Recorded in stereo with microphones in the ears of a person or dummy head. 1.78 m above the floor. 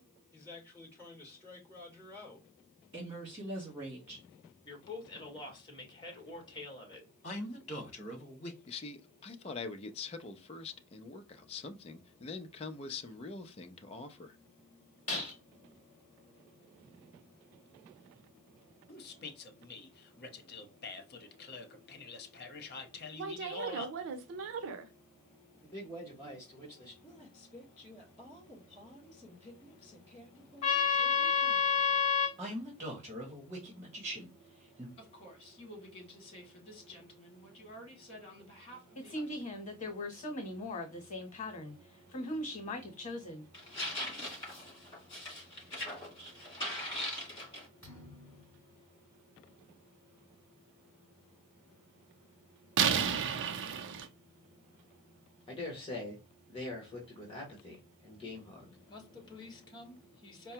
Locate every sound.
0.3 s a man speaking: 15° left (ahead or behind), 2.5 m
2.9 s a woman speaking: 5° right (ahead or behind), 2.5 m
4.7 s a woman speaking: 25° left (ahead or behind), 1.7 m
7.2 s a man speaking: 40° left (ahead or behind), 1.7 m
8.7 s a man speaking: 35° left (ahead or behind), 0.6 m
15.1 s breaking glass: 30° left (ahead or behind), 1.1 m
18.9 s a man speaking: 60° left (ahead or behind), 1.1 m
23.2 s a woman speaking: 60° right (ahead or behind), 0.7 m
25.6 s a man speaking: 20° left (ahead or behind), 2.5 m
27.0 s a woman speaking: 30° left (ahead or behind), 3 m
30.6 s a trumpet: 40° left (ahead or behind), 1.0 m
32.4 s a man speaking: 20° right (ahead or behind), 1.4 m
35.0 s a woman speaking: 35° left (ahead or behind), 2 m
39.0 s a woman speaking: 35° left (ahead or behind), 0.9 m
43.5 s tearing paper: 25° left (ahead or behind), 3 m
47.8 s a thud: 15° left (ahead or behind), 1.4 m
52.8 s an explosion: 65° right (ahead or behind), 0.5 m
55.5 s a man speaking: 30° left (ahead or behind), 1.3 m
58.9 s a man speaking: 25° left (ahead or behind), 1.6 m